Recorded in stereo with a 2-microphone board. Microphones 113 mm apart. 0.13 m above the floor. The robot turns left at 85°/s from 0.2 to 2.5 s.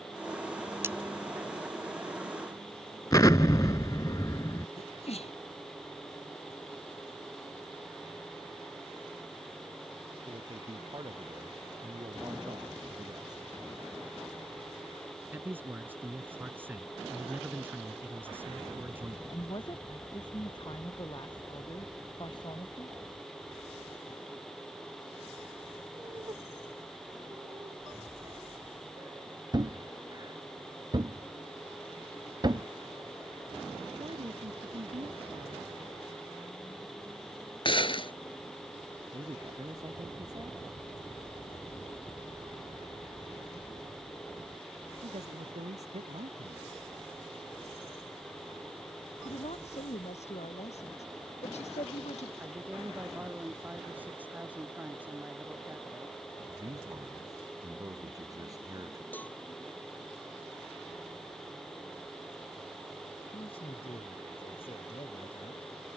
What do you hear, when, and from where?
0.8 s cutlery clinking: 25° right (ahead or behind); by 1.0 s 20° right (ahead or behind)
3.1 s an explosion: 30° left (ahead or behind)
4.8 s a sneeze: 65° left (ahead or behind)
10.2 s a man speaking: 35° right (ahead or behind)
15.3 s a man speaking: 20° right (ahead or behind)
19.3 s a woman speaking: 40° left (ahead or behind)
25.9 s laughter: 35° right (ahead or behind)
29.5 s a thud: 40° right (ahead or behind)
34.0 s a woman speaking: 55° right (ahead or behind)
37.6 s a gunshot: 50° left (ahead or behind)
39.1 s a woman speaking: 30° right (ahead or behind)
45.0 s a man speaking: 75° right (ahead or behind)
49.2 s a woman speaking: 75° left (ahead or behind)
52.4 s a man speaking: 15° right (ahead or behind)
56.5 s a man speaking: 30° right (ahead or behind)
59.1 s a cowbell: 15° left (ahead or behind)
63.3 s a man speaking: 55° left (ahead or behind)